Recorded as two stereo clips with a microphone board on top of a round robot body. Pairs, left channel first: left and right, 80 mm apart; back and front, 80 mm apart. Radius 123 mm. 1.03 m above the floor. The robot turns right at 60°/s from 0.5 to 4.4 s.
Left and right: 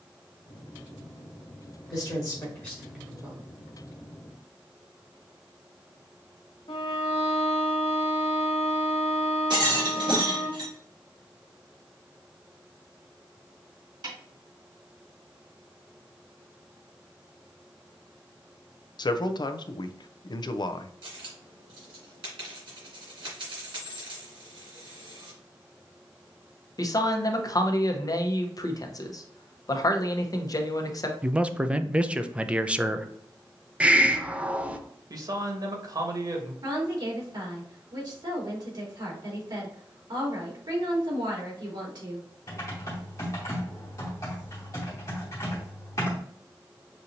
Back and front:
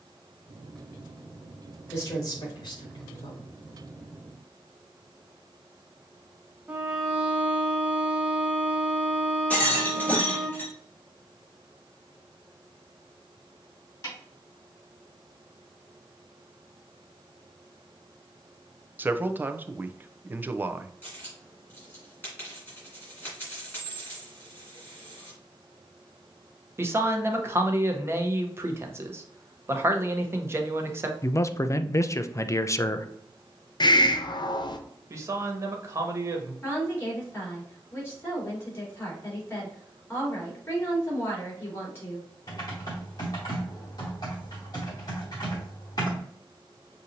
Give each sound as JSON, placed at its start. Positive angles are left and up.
{"t": 1.9, "sound": "a man speaking", "azimuth_deg": 115, "distance_m": 2.5}
{"t": 6.7, "sound": "a violin", "azimuth_deg": 70, "distance_m": 0.9}
{"t": 9.5, "sound": "a rattle", "azimuth_deg": -110, "distance_m": 2.0}
{"t": 14.0, "sound": "a snare drum", "azimuth_deg": -125, "distance_m": 2.5}
{"t": 19.0, "sound": "a man speaking", "azimuth_deg": 65, "distance_m": 0.5}
{"t": 21.0, "sound": "a dropped coin", "azimuth_deg": -115, "distance_m": 2.5}
{"t": 26.8, "sound": "a man speaking", "azimuth_deg": 55, "distance_m": 1.0}
{"t": 31.2, "sound": "a man speaking", "azimuth_deg": -160, "distance_m": 0.6}
{"t": 33.8, "sound": "a hiss", "azimuth_deg": -165, "distance_m": 0.6}
{"t": 35.1, "sound": "a man speaking", "azimuth_deg": -55, "distance_m": 1.4}
{"t": 36.6, "sound": "a woman speaking", "azimuth_deg": -120, "distance_m": 3.0}
{"t": 42.5, "sound": "typing on a keyboard", "azimuth_deg": 140, "distance_m": 0.7}